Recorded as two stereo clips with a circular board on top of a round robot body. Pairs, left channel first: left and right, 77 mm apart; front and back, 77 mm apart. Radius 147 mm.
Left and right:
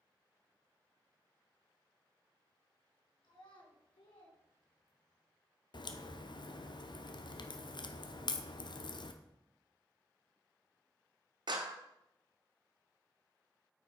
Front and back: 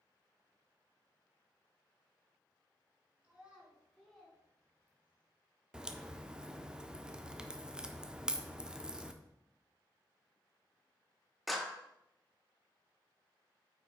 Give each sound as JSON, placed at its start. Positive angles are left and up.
{"t": 3.2, "sound": "a child speaking", "azimuth_deg": 105, "distance_m": 4.0}
{"t": 5.7, "sound": "a crack", "azimuth_deg": 100, "distance_m": 0.8}
{"t": 11.5, "sound": "a clap", "azimuth_deg": -90, "distance_m": 1.4}